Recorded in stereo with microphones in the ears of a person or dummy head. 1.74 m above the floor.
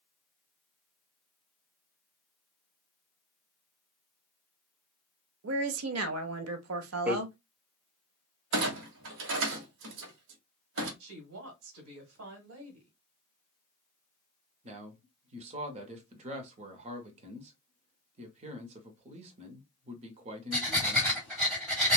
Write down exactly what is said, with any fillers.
Where is he now, I wonder, poor fellow? She wants to be a fine lady. Now, you saw that if the dress were a harlequin's, the appearance of a policeman would be quite indecent.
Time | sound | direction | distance
5.4 | a woman speaking | 90° right | 0.7 m
7.1 | hammering | 5° right (ahead or behind) | 0.7 m
8.5 | a clunk | 75° right (ahead or behind) | 1.2 m
11.0 | a woman speaking | 85° right | 1.5 m
14.6 | a man speaking | 35° right (ahead or behind) | 0.9 m
20.5 | breathing | 5° right (ahead or behind) | 2 m